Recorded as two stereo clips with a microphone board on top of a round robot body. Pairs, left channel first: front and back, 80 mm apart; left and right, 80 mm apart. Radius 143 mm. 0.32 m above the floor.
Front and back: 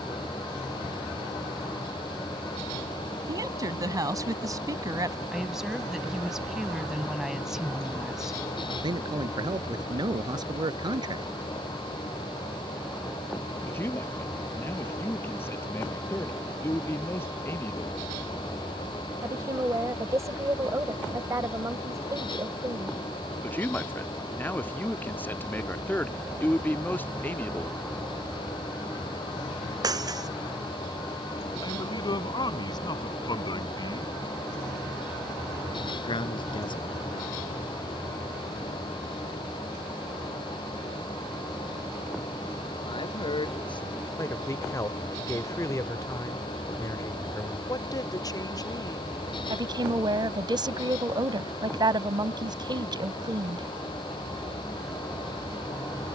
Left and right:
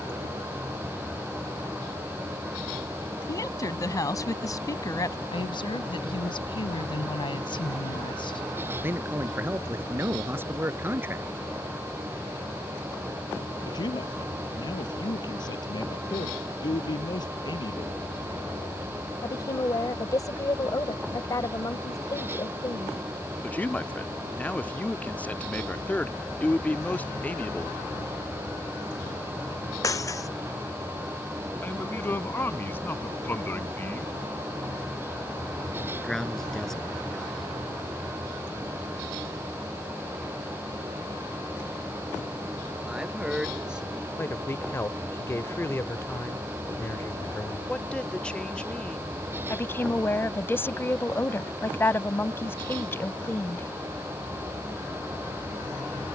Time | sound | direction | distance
3.3 | a woman speaking | 135° left | ?
5.3 | a woman speaking | 95° left | ?
8.7 | a man speaking | 150° right | ?
13.7 | a man speaking | 60° left | ?
19.2 | a woman speaking | 130° left | ?
23.4 | a man speaking | 40° left | ?
29.8 | breaking glass | 140° left | ?
31.6 | a man speaking | 25° left | ?
36.0 | a man speaking | 5° left | ?
42.9 | a woman speaking | 10° right | ?
44.2 | a man speaking | 35° left | ?
47.7 | a woman speaking | 15° left | ?
49.5 | a woman speaking | 150° left | ?